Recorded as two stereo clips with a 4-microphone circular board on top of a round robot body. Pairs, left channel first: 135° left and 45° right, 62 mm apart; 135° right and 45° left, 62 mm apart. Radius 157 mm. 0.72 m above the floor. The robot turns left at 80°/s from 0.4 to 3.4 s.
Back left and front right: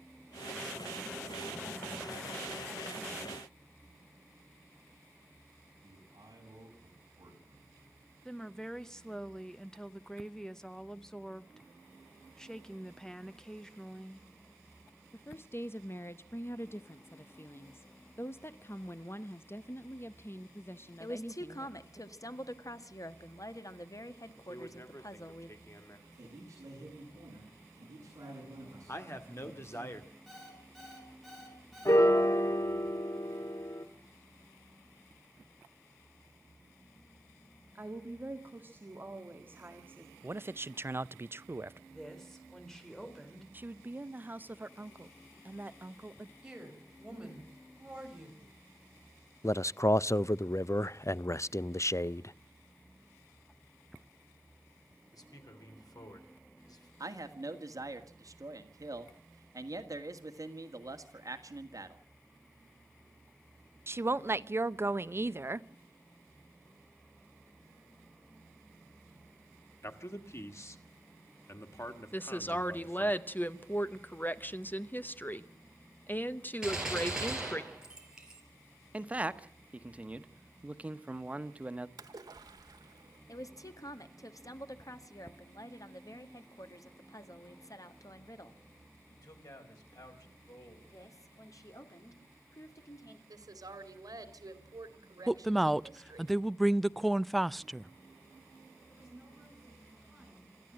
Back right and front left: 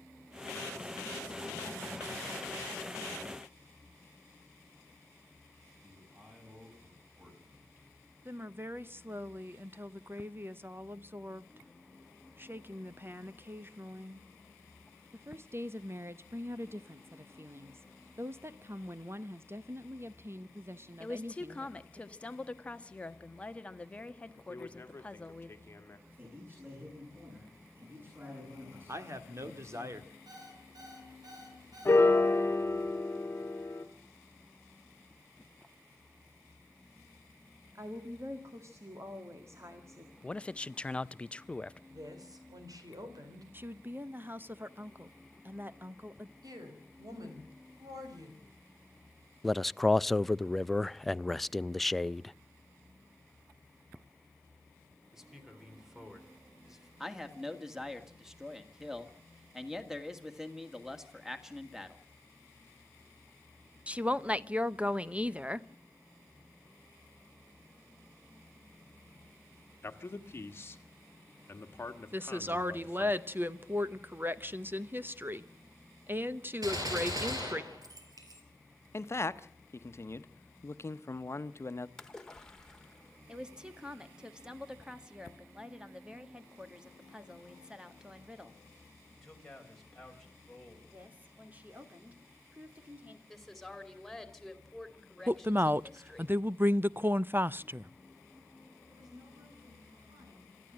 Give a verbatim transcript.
Simmer very slowly until the gravy is all absorbed, shaking the pan occasionally. The first days of marriage bring out a different set of feelings. Those that come when one has definitely obtained possession of anything. It was too comic to have stumbled across Europe and lighted on the very headquarters of the puzzle we... I have no desire. I will be very close to you always, Hyacinth. What if it should turn out to be true after this? When she opened, she would be in the house of her uncle, and that uncle... Here, woman, who are you? Let us cross over the river and rest in the shade. The speaker leaned forward. I have no desire to destroy and kill, and yet there is within me the lust for action and battle. She won't like your going either. After the peace and the pardon of... This has already led to important corrections in history and to a great increase. In fact, he continued, looking from one to another... It was too comic to have stumbled across Europe and lighted on the very headquarters of the puzzle we had set out to unriddle. He took out his pouch of gold. This, when she opened, proved to contain... This has already led to important corrections. Put them out, and they will bring the corn faster.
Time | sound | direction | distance
5.8 | a man speaking | 15° right | 6.5 m
8.2 | a woman speaking | 60° left | 1.1 m
15.1 | a woman speaking | 90° left | 0.8 m
21.0 | a woman speaking | 155° left | 1.3 m
24.5 | a man speaking | 175° left | 2.0 m
26.1 | a man speaking | 10° right | 9.5 m
28.9 | a man speaking | 90° left | 2 m
30.3 | an alarm clock | 45° left | 5 m
31.9 | a piano | 170° left | 1.4 m
37.8 | a woman speaking | 10° left | 2 m
40.2 | a man speaking | 70° right | 0.7 m
41.9 | a woman speaking | 50° left | 4 m
43.5 | a woman speaking | straight ahead | 1.0 m
46.4 | a woman speaking | 30° left | 5 m
49.4 | a man speaking | 140° left | 0.5 m
55.1 | a man speaking | 130° left | 3.5 m
57.0 | a man speaking | 35° right | 2 m
63.9 | a woman speaking | 15° right | 0.9 m
69.8 | a man speaking | 175° left | 1.9 m
72.1 | a woman speaking | 85° left | 1.2 m
76.6 | a gunshot | 30° left | 4 m
78.9 | a man speaking | 110° right | 1.2 m
82.0 | a splash | 55° right | 1.1 m
83.3 | a woman speaking | 120° left | 1.8 m
89.1 | a man speaking | 145° left | 4.5 m
90.9 | a woman speaking | 110° left | 3 m
93.3 | a woman speaking | 45° right | 2.5 m
95.3 | a woman speaking | 45° left | 0.6 m
98.9 | a woman speaking | 40° left | 9 m